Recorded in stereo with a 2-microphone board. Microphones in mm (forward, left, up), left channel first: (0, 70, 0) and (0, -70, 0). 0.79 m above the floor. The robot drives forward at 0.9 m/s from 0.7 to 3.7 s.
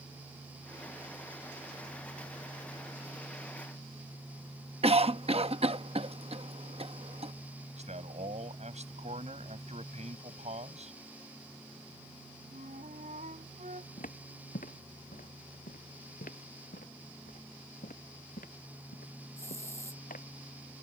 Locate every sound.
4.8 s a cough: 45° right (ahead or behind)
7.8 s a man speaking: 55° right (ahead or behind)
12.5 s a flute: 65° right (ahead or behind)
14.0 s footsteps: 75° left (ahead or behind); by 20.2 s 85° left
19.4 s a hiss: 20° right (ahead or behind)